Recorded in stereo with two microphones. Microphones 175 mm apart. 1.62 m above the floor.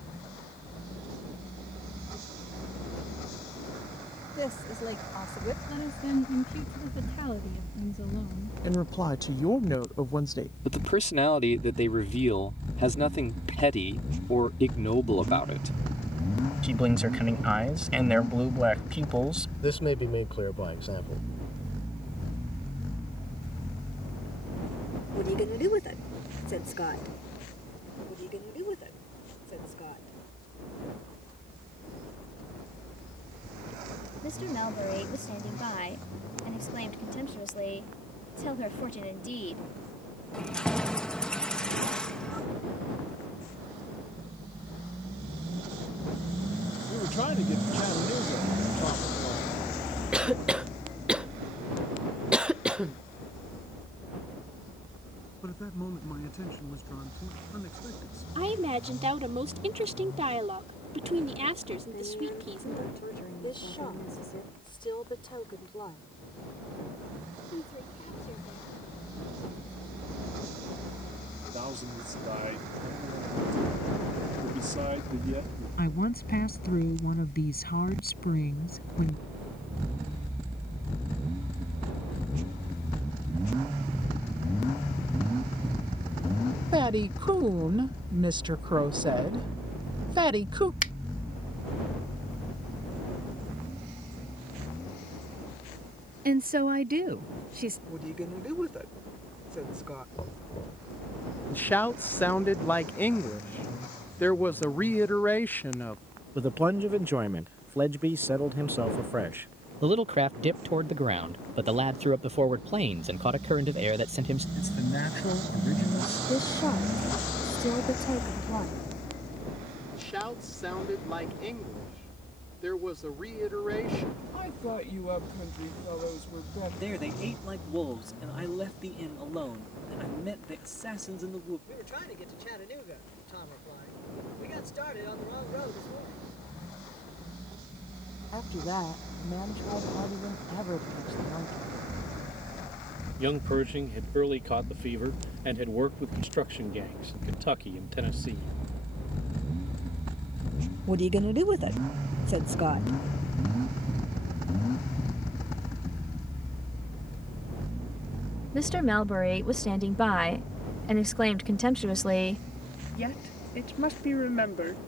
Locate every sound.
4.4 s a woman speaking: 20° left (ahead or behind)
5.7 s a woman speaking: 40° left (ahead or behind)
8.6 s a woman speaking: 20° left (ahead or behind)
10.7 s a man speaking: 45° left (ahead or behind)
16.6 s a man speaking: 5° right (ahead or behind)
19.6 s a man speaking: 35° left (ahead or behind)
25.1 s a woman speaking: 75° left (ahead or behind)
28.1 s a woman speaking: 50° left (ahead or behind)
34.2 s a woman speaking: 50° left (ahead or behind)
40.3 s keys jangling: 5° left (ahead or behind)
46.9 s a man speaking: 45° left (ahead or behind)
50.1 s a cough: 5° right (ahead or behind)
55.4 s a man speaking: 15° left (ahead or behind)
58.4 s a woman speaking: 40° right (ahead or behind)
61.9 s a woman speaking: 75° left (ahead or behind)
63.4 s a woman speaking: 30° left (ahead or behind)
67.5 s a woman speaking: 45° left (ahead or behind)
71.5 s a man speaking: 45° right (ahead or behind)
75.8 s a woman speaking: 65° left (ahead or behind)
86.7 s a woman speaking: 30° right (ahead or behind)
90.8 s a finger snap: 50° left (ahead or behind)
96.2 s a woman speaking: 60° right (ahead or behind)
97.9 s a woman speaking: 5° right (ahead or behind)
100.2 s knocking: 35° left (ahead or behind)
101.5 s a woman speaking: 10° left (ahead or behind)
106.3 s a man speaking: 15° right (ahead or behind)
109.8 s a man speaking: 40° right (ahead or behind)
114.5 s a man speaking: 90° left
116.3 s a woman speaking: 25° left (ahead or behind)
119.9 s a woman speaking: centre (ahead or behind)
124.3 s a woman speaking: 45° left (ahead or behind)
126.8 s a man speaking: centre (ahead or behind)
131.7 s a man speaking: 70° left (ahead or behind)
138.3 s a woman speaking: 25° left (ahead or behind)
143.2 s a man speaking: 55° right (ahead or behind)
150.9 s a woman speaking: 40° right (ahead or behind)
158.5 s a woman speaking: 5° left (ahead or behind)
162.9 s a woman speaking: 70° left (ahead or behind)